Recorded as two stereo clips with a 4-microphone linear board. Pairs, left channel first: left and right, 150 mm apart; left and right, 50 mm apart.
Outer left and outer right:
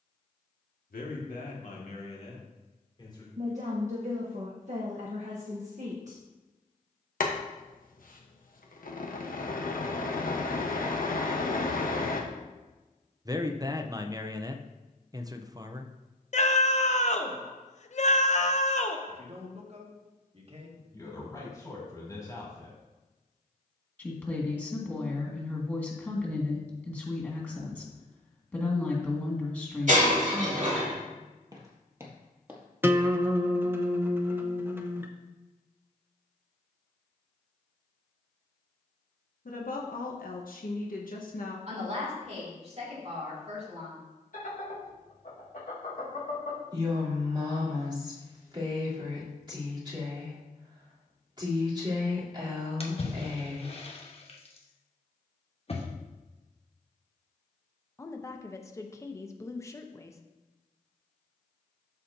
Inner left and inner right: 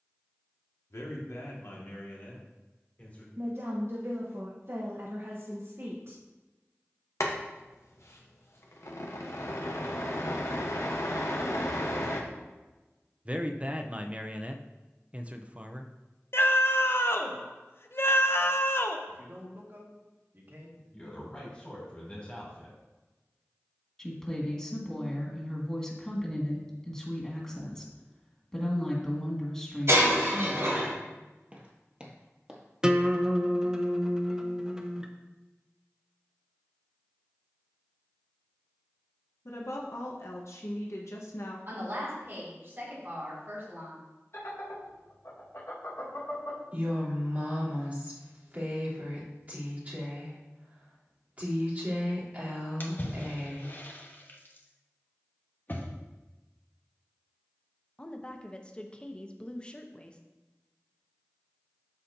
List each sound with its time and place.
0.9 s a man speaking: 80° left, 1.7 m; by 3.3 s 30° left (ahead or behind), 2.5 m
3.4 s a woman speaking: 55° right (ahead or behind), 1.0 m
7.2 s boiling: 70° left (ahead or behind), 1.0 m
13.2 s a man speaking: 25° right (ahead or behind), 0.5 m
16.3 s a scream: 50° left (ahead or behind), 0.7 m
19.1 s a man speaking: 45° right (ahead or behind), 1.7 m
20.9 s a man speaking: 25° left (ahead or behind), 2.5 m
24.0 s a woman speaking: 10° left (ahead or behind), 1.8 m
29.9 s breaking glass: 60° right (ahead or behind), 3.5 m
31.5 s footsteps: 25° right (ahead or behind), 1.7 m; by 32.7 s 10° right (ahead or behind), 1.6 m
32.8 s a guitar: 15° right (ahead or behind), 0.7 m
39.5 s a woman speaking: 70° left (ahead or behind), 1.0 m
41.7 s a woman speaking: 45° right (ahead or behind), 3 m
44.3 s laughter: 65° left (ahead or behind), 2.5 m
46.7 s a woman speaking: 30° right (ahead or behind), 3 m
52.8 s a splash: 40° left (ahead or behind), 1.0 m
58.0 s a woman speaking: 20° left (ahead or behind), 0.8 m